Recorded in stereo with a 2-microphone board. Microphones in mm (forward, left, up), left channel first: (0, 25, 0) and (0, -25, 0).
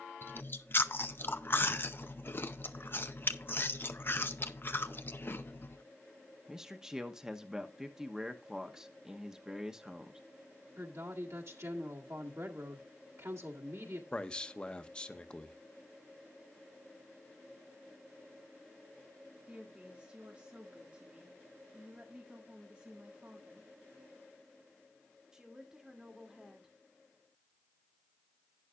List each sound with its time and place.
0.2 s chewing: 50° left (ahead or behind), 0.6 m
6.5 s a man speaking: 15° right (ahead or behind), 0.8 m
10.8 s a woman speaking: 70° right (ahead or behind), 1.8 m
14.1 s a man speaking: 20° left (ahead or behind), 0.8 m
19.5 s a woman speaking: 20° right (ahead or behind), 1.6 m
25.3 s a woman speaking: 15° right (ahead or behind), 2.5 m